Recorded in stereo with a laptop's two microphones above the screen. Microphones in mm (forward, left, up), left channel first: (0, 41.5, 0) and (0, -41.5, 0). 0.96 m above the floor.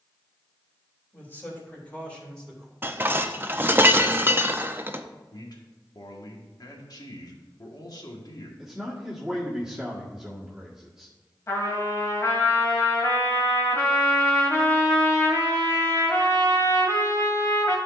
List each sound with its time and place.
1.1 s a man speaking: 25° left (ahead or behind), 3.5 m; by 2.7 s centre (ahead or behind), 2.5 m
2.8 s dishes clattering: 25° right (ahead or behind), 0.5 m
5.3 s a man speaking: 55° left (ahead or behind), 1.6 m
8.6 s a man speaking: 5° right (ahead or behind), 1.7 m
11.5 s a trumpet: 35° left (ahead or behind), 2.5 m